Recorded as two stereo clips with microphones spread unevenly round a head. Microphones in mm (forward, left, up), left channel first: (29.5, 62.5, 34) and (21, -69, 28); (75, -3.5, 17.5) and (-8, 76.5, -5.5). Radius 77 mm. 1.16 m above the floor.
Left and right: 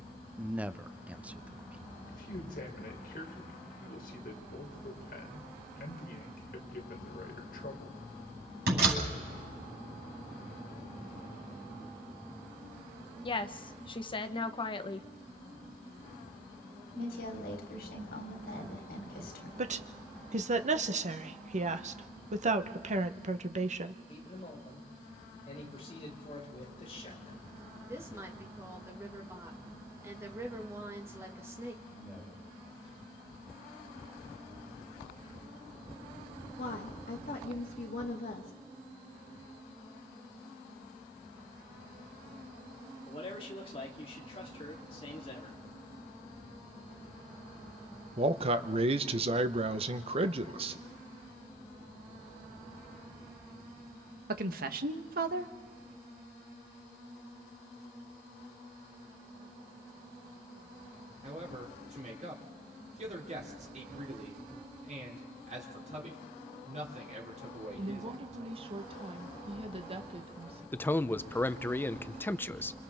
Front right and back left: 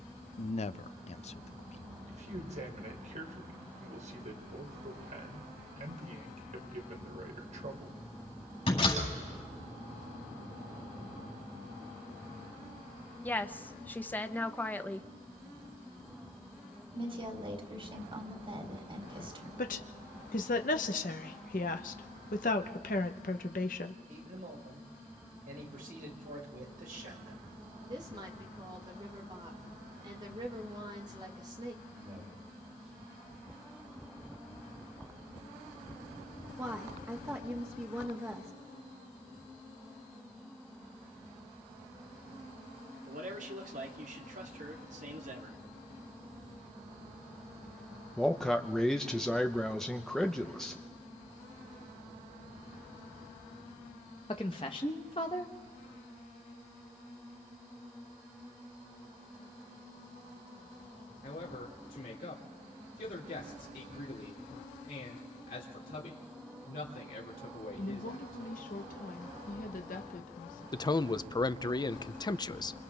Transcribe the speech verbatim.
Never, answered the queen. If you examine it carefully, you will see that both the pen and the ink have given the writer trouble. Yes, she said, now quietly. Mitya laid her chin on the bed and kissed her. But is that necessary? He asked, without apparent perturbation. Even a moment, and he proceeded forthwith to shout. This might be called the river bog, and the river winds like a snake. No. Why, I thought you must be one of us. Whatever she looks like, you should trust her the same as ever. Walcott raised his eyebrows, incredulous. A confession, Father? However, to make up, the other guests ate greedily, and, as for Tubby, nothing ever took away his appetite. In a wonderfully short time, he had adapted himself. The tone was peremptory and contemptuous,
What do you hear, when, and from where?
0.4 s a man speaking: 15° right, 0.7 m
2.1 s a man speaking: 120° left, 3.5 m
8.7 s a door slam: 100° right, 7 m
13.2 s a woman speaking: 35° left, 1.2 m
16.9 s a woman speaking: 95° left, 4 m
19.6 s a woman speaking: 70° right, 1.0 m
24.1 s a man speaking: 140° left, 5.5 m
27.9 s a woman speaking: 165° right, 2 m
31.8 s a man speaking: 175° right, 7 m
36.6 s a woman speaking: 65° left, 1.6 m
43.1 s a man speaking: 140° left, 3 m
48.2 s a man speaking: 135° right, 1.0 m
54.3 s a woman speaking: 105° right, 1.2 m
61.2 s a man speaking: 60° right, 3 m
67.8 s a woman speaking: 50° right, 1.2 m
70.7 s a man speaking: 15° left, 0.8 m